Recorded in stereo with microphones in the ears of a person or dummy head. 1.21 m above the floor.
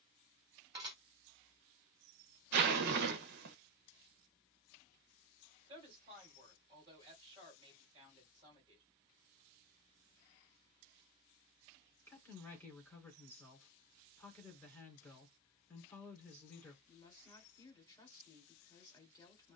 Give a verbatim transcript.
So does time work, although F sharp may be found in some editions. Captain Raggy recovered himself, pocketed the handbill, and followed his leader. You must not fear to trust me, because I dealt my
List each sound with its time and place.
0.8 s dishes clattering: 25° right (ahead or behind), 1.3 m
2.5 s a zipper: 50° right (ahead or behind), 0.8 m
5.7 s a woman speaking: 25° right (ahead or behind), 3.5 m
12.1 s a woman speaking: 5° left (ahead or behind), 3 m
16.9 s a woman speaking: 20° left (ahead or behind), 2.5 m